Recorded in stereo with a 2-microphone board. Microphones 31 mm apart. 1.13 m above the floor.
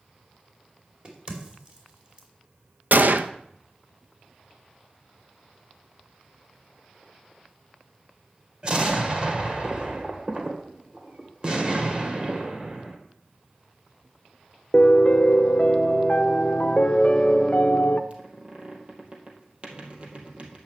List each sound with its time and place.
1.1 s a crack: 40° right (ahead or behind), 2.5 m
2.9 s a gunshot: 70° right (ahead or behind), 0.6 m
8.6 s an explosion: 25° right (ahead or behind), 1.7 m
14.7 s a piano: 35° left (ahead or behind), 0.7 m
18.1 s a squeak: 35° right (ahead or behind), 2.5 m